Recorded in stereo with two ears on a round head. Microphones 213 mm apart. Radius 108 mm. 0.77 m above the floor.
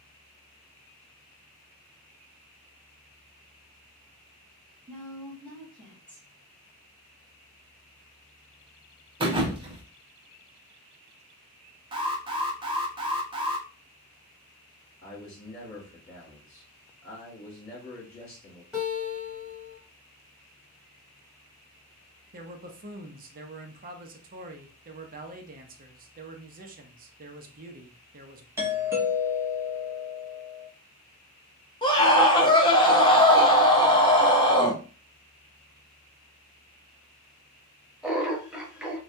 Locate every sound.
4.9 s a woman speaking: 5° left (ahead or behind), 1.5 m
9.2 s a thud: 20° right (ahead or behind), 0.6 m
11.9 s an alarm: 20° right (ahead or behind), 0.6 m
15.0 s a man speaking: 35° left (ahead or behind), 1.2 m
18.7 s a guitar: 5° right (ahead or behind), 1.5 m
22.3 s a man speaking: 35° right (ahead or behind), 0.6 m
28.6 s a doorbell: 10° right (ahead or behind), 1.0 m
31.8 s a scream: 20° left (ahead or behind), 0.8 m
38.0 s laughter: 5° right (ahead or behind), 1.2 m